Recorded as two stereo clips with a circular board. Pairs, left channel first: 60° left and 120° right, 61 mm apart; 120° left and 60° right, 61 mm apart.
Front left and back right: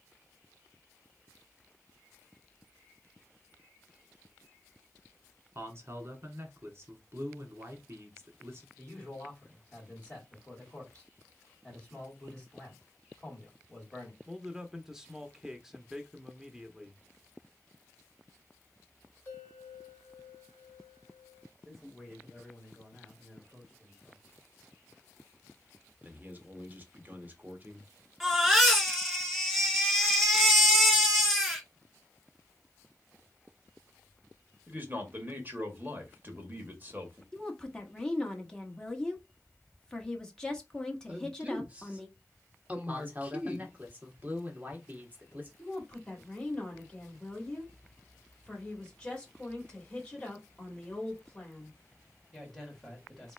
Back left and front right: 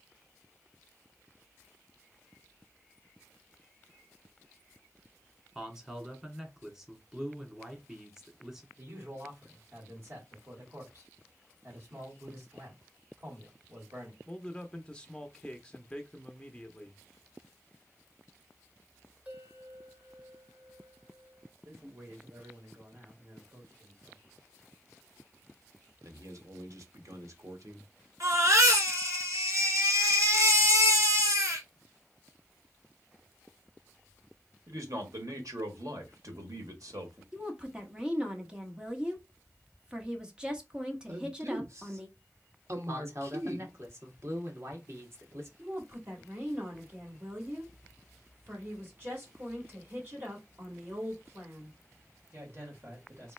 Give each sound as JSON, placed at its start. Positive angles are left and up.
{"t": 5.5, "sound": "a man speaking", "azimuth_deg": -135, "distance_m": 1.4}
{"t": 8.8, "sound": "a man speaking", "azimuth_deg": -15, "distance_m": 2.5}
{"t": 14.3, "sound": "a man speaking", "azimuth_deg": 165, "distance_m": 0.6}
{"t": 19.2, "sound": "a bell", "azimuth_deg": 5, "distance_m": 1.9}
{"t": 21.6, "sound": "a man speaking", "azimuth_deg": -25, "distance_m": 2.5}
{"t": 26.0, "sound": "a man speaking", "azimuth_deg": -65, "distance_m": 1.1}
{"t": 28.2, "sound": "a baby crying", "azimuth_deg": -35, "distance_m": 2.0}
{"t": 34.7, "sound": "a man speaking", "azimuth_deg": -65, "distance_m": 1.6}
{"t": 37.3, "sound": "a woman speaking", "azimuth_deg": 0, "distance_m": 1.1}
{"t": 41.1, "sound": "a woman speaking", "azimuth_deg": -55, "distance_m": 1.3}
{"t": 42.9, "sound": "a man speaking", "azimuth_deg": -65, "distance_m": 1.5}
{"t": 45.6, "sound": "a woman speaking", "azimuth_deg": -10, "distance_m": 2.5}
{"t": 52.3, "sound": "a woman speaking", "azimuth_deg": -25, "distance_m": 2.5}